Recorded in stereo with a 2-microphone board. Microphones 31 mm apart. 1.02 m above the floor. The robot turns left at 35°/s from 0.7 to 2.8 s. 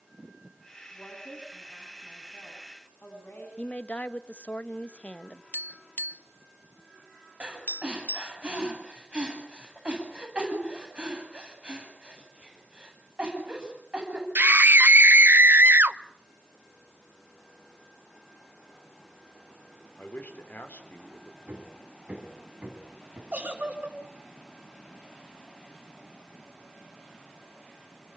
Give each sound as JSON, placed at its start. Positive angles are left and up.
{"t": 0.9, "sound": "a woman speaking", "azimuth_deg": 145, "distance_m": 9.0}
{"t": 3.6, "sound": "a woman speaking", "side_deg": 40, "distance_m": 1.1}
{"t": 5.5, "sound": "tapping", "side_deg": 65, "distance_m": 0.5}
{"t": 7.4, "sound": "breathing", "side_deg": -25, "distance_m": 9.0}
{"t": 14.3, "sound": "a scream", "side_deg": -70, "distance_m": 1.0}
{"t": 20.0, "sound": "a man speaking", "side_deg": 70, "distance_m": 3.5}
{"t": 21.5, "sound": "hammering", "side_deg": -30, "distance_m": 7.5}
{"t": 23.3, "sound": "a giggle", "side_deg": -55, "distance_m": 4.5}